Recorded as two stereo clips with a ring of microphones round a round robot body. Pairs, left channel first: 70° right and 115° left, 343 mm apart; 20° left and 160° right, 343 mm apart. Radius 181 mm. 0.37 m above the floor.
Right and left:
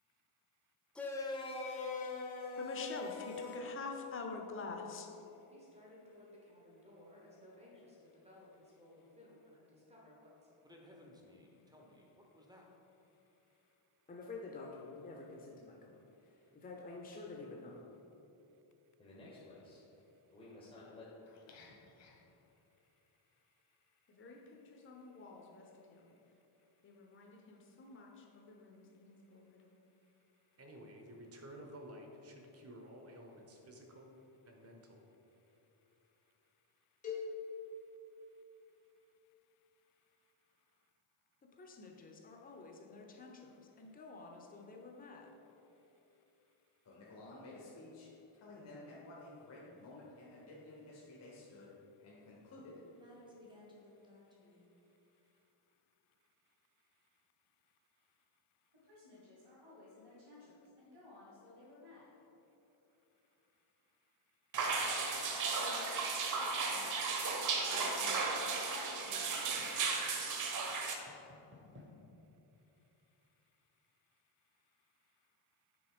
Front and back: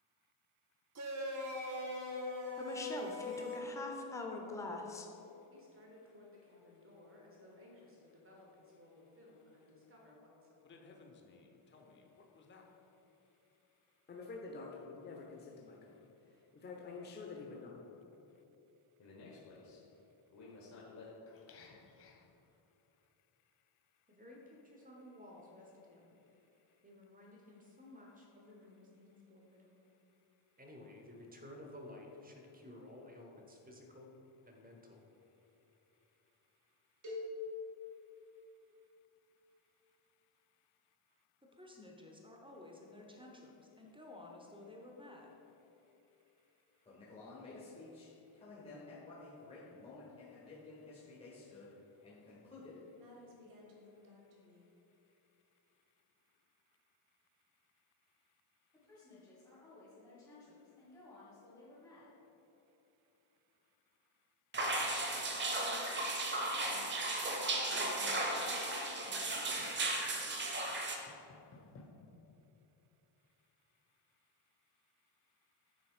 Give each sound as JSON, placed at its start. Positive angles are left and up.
{"t": 0.9, "sound": "a shout", "azimuth_deg": -155, "distance_m": 1.1}
{"t": 2.6, "sound": "a woman speaking", "azimuth_deg": -55, "distance_m": 0.9}
{"t": 5.5, "sound": "a woman speaking", "azimuth_deg": 175, "distance_m": 1.4}
{"t": 10.6, "sound": "a man speaking", "azimuth_deg": 45, "distance_m": 1.1}
{"t": 14.1, "sound": "a man speaking", "azimuth_deg": -20, "distance_m": 1.0}
{"t": 19.0, "sound": "a man speaking", "azimuth_deg": 5, "distance_m": 1.5}
{"t": 21.3, "sound": "whispering", "azimuth_deg": -25, "distance_m": 2.0}
{"t": 24.1, "sound": "a woman speaking", "azimuth_deg": -100, "distance_m": 1.0}
{"t": 30.6, "sound": "a man speaking", "azimuth_deg": 145, "distance_m": 1.1}
{"t": 37.0, "sound": "a cowbell", "azimuth_deg": -135, "distance_m": 2.5}
{"t": 41.4, "sound": "a woman speaking", "azimuth_deg": -100, "distance_m": 1.0}
{"t": 46.9, "sound": "a man speaking", "azimuth_deg": -45, "distance_m": 1.6}
{"t": 53.0, "sound": "a woman speaking", "azimuth_deg": -170, "distance_m": 1.9}
{"t": 58.7, "sound": "a woman speaking", "azimuth_deg": 105, "distance_m": 2.5}
{"t": 64.5, "sound": "dripping", "azimuth_deg": 145, "distance_m": 0.9}
{"t": 71.1, "sound": "knocking", "azimuth_deg": 65, "distance_m": 1.2}